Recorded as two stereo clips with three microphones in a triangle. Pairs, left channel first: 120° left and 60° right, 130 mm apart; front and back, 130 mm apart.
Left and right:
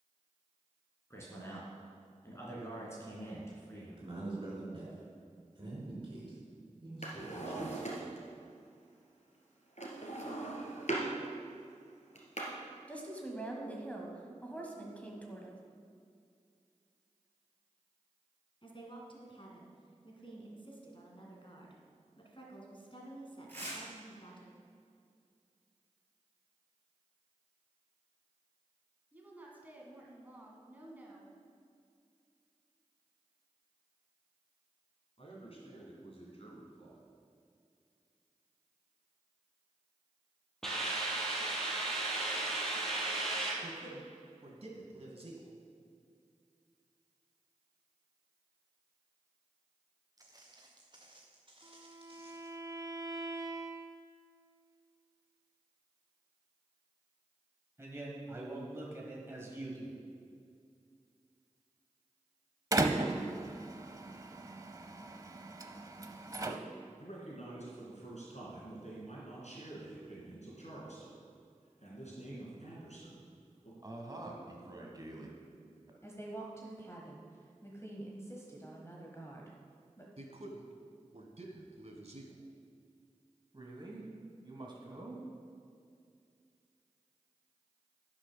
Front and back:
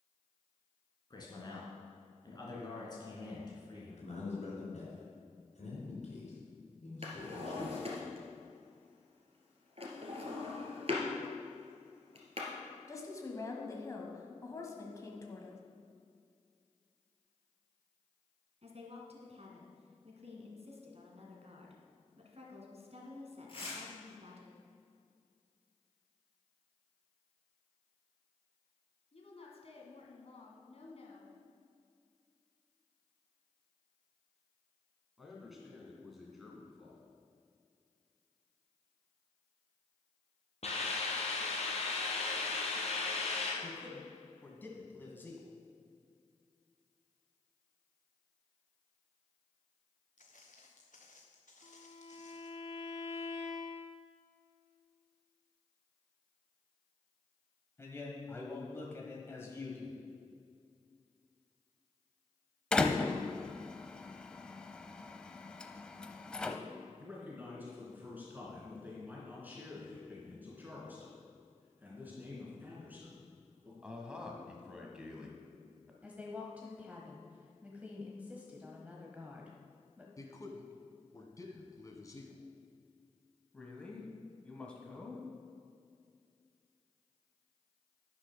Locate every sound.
1.1 s a man speaking: 55° left, 2.5 m
4.0 s a man speaking: 10° right, 3.5 m
7.0 s a drawer: 145° left, 2 m
12.9 s a woman speaking: 45° left, 1.6 m
18.6 s a woman speaking: 160° left, 2 m
23.5 s tearing paper: 45° left, 3.5 m
29.1 s a woman speaking: 15° left, 2 m
35.2 s a man speaking: 90° left, 2.5 m
40.6 s a hiss: 35° left, 2.5 m
43.6 s a man speaking: 70° right, 2 m
50.2 s footsteps: straight ahead, 1.6 m; by 52.5 s 15° right, 2.5 m
51.6 s a violin: 5° right, 0.8 m
57.8 s a man speaking: 30° right, 1.5 m
62.7 s a door slam: 75° right, 0.7 m
67.0 s a man speaking: 105° left, 3 m
73.8 s a man speaking: 100° right, 1.7 m
76.0 s a woman speaking: 125° left, 1.1 m
80.2 s a man speaking: 60° right, 1.7 m
83.5 s a man speaking: 75° right, 1.4 m